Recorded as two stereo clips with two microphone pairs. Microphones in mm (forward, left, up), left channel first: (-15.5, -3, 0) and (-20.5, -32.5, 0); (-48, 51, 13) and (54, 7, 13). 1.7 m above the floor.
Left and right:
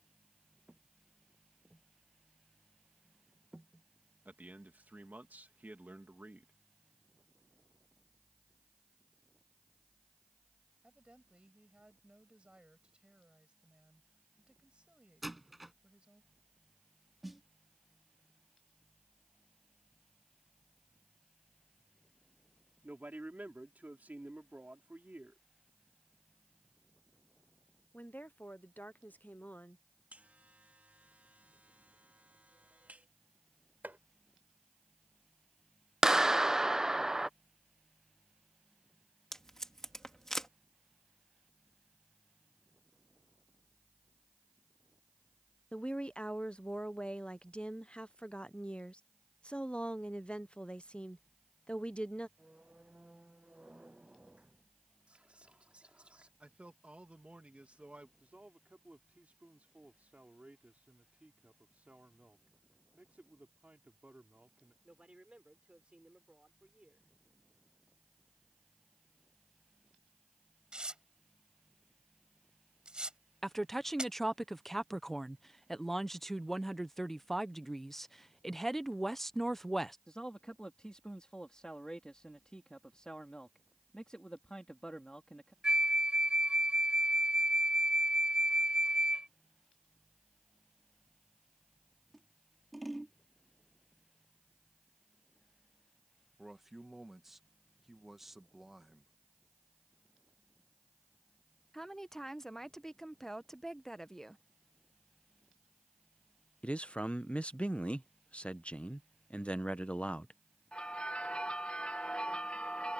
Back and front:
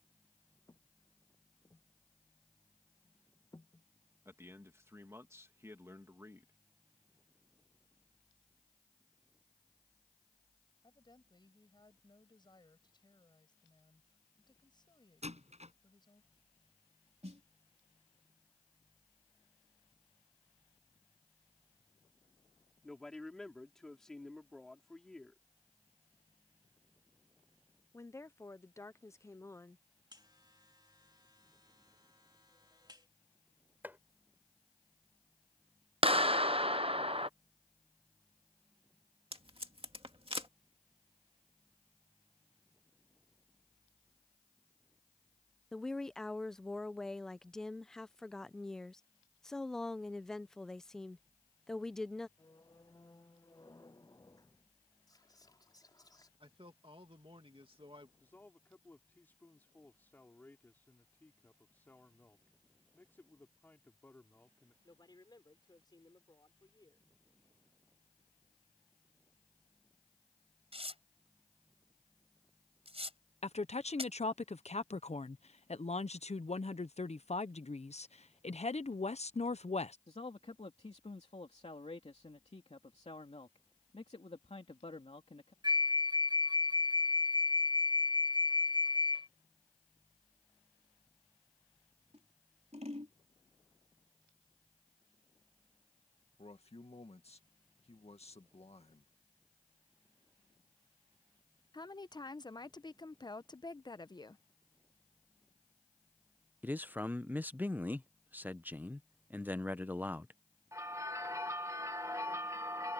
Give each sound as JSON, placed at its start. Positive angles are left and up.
{"t": 0.7, "sound": "footsteps", "azimuth_deg": -150}
{"t": 4.2, "sound": "a man speaking", "azimuth_deg": -90}
{"t": 10.8, "sound": "a woman speaking", "azimuth_deg": -155}
{"t": 15.2, "sound": "a door slam", "azimuth_deg": -15}
{"t": 17.2, "sound": "a snare drum", "azimuth_deg": -15}
{"t": 22.8, "sound": "a man speaking", "azimuth_deg": -120}
{"t": 27.9, "sound": "a woman speaking", "azimuth_deg": 90}
{"t": 30.1, "sound": "a buzzer", "azimuth_deg": -70}
{"t": 33.8, "sound": "chopping", "azimuth_deg": -95}
{"t": 36.0, "sound": "a clap", "azimuth_deg": -35}
{"t": 39.3, "sound": "tape being pulled", "azimuth_deg": 5}
{"t": 45.7, "sound": "a woman speaking", "azimuth_deg": 75}
{"t": 52.4, "sound": "a squeak", "azimuth_deg": -150}
{"t": 55.1, "sound": "whispering", "azimuth_deg": -150}
{"t": 56.4, "sound": "a man speaking", "azimuth_deg": -60}
{"t": 58.2, "sound": "a man speaking", "azimuth_deg": -130}
{"t": 64.8, "sound": "a man speaking", "azimuth_deg": -150}
{"t": 70.7, "sound": "tearing paper", "azimuth_deg": -45}
{"t": 73.4, "sound": "a woman speaking", "azimuth_deg": 160}
{"t": 80.1, "sound": "a man speaking", "azimuth_deg": 140}
{"t": 85.6, "sound": "a flute", "azimuth_deg": -50}
{"t": 92.1, "sound": "scissors", "azimuth_deg": -10}
{"t": 96.4, "sound": "a man speaking", "azimuth_deg": 180}
{"t": 101.7, "sound": "a woman speaking", "azimuth_deg": 150}
{"t": 106.6, "sound": "a man speaking", "azimuth_deg": 50}
{"t": 110.7, "sound": "a bell", "azimuth_deg": 35}